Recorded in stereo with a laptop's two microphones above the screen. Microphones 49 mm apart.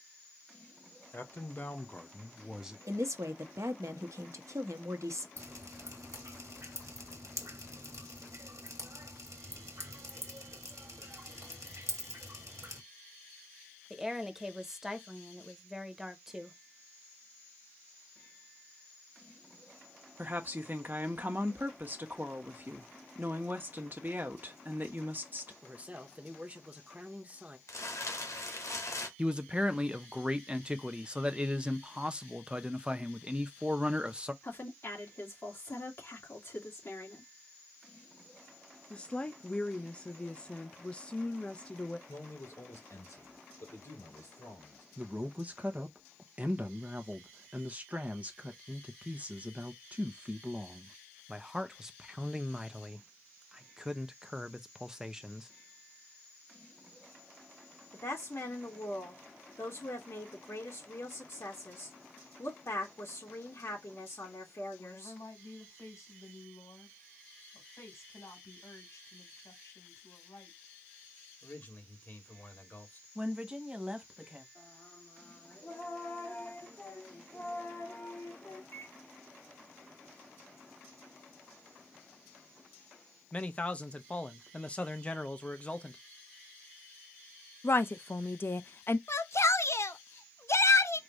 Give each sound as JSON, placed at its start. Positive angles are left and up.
{"t": 1.1, "sound": "a man speaking", "side_deg": 50, "distance_m": 1.2}
{"t": 2.9, "sound": "a woman speaking", "side_deg": -80, "distance_m": 1.0}
{"t": 5.4, "sound": "dripping", "side_deg": -80, "distance_m": 1.3}
{"t": 11.9, "sound": "a dropped coin", "side_deg": -70, "distance_m": 0.7}
{"t": 13.9, "sound": "a woman speaking", "side_deg": -10, "distance_m": 0.7}
{"t": 20.2, "sound": "a woman speaking", "side_deg": -40, "distance_m": 1.3}
{"t": 25.6, "sound": "a man speaking", "side_deg": -30, "distance_m": 0.9}
{"t": 27.7, "sound": "crumpling", "side_deg": 85, "distance_m": 1.2}
{"t": 29.2, "sound": "a man speaking", "side_deg": -20, "distance_m": 0.7}
{"t": 34.4, "sound": "a woman speaking", "side_deg": 50, "distance_m": 2.0}
{"t": 38.9, "sound": "a woman speaking", "side_deg": 20, "distance_m": 0.6}
{"t": 42.1, "sound": "a man speaking", "side_deg": 85, "distance_m": 3.0}
{"t": 45.0, "sound": "a man speaking", "side_deg": -30, "distance_m": 1.0}
{"t": 51.3, "sound": "a man speaking", "side_deg": -10, "distance_m": 0.7}
{"t": 57.9, "sound": "a woman speaking", "side_deg": 60, "distance_m": 2.5}
{"t": 64.8, "sound": "a woman speaking", "side_deg": 80, "distance_m": 3.0}
{"t": 71.4, "sound": "a man speaking", "side_deg": 35, "distance_m": 2.0}
{"t": 73.2, "sound": "a woman speaking", "side_deg": -15, "distance_m": 0.9}
{"t": 74.5, "sound": "singing", "side_deg": 55, "distance_m": 2.5}
{"t": 78.7, "sound": "a microwave", "side_deg": 60, "distance_m": 1.5}
{"t": 83.3, "sound": "a man speaking", "side_deg": 25, "distance_m": 0.8}
{"t": 87.6, "sound": "a woman speaking", "side_deg": 50, "distance_m": 0.5}
{"t": 89.1, "sound": "a shout", "side_deg": 60, "distance_m": 0.6}